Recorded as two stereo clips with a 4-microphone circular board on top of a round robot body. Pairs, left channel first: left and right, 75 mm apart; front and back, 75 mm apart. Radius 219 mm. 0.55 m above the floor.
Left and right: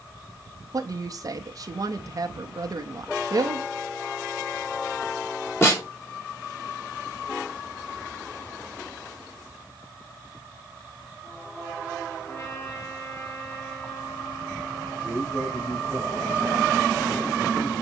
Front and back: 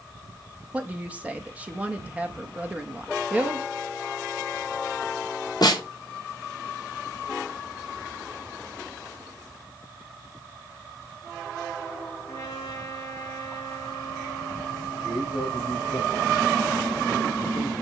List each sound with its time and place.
0.7 s a woman speaking: 110° right, 1.1 m
5.6 s a snare drum: 35° left, 2.5 m
12.3 s a trumpet: 45° left, 3.5 m
15.0 s a man speaking: 20° left, 3 m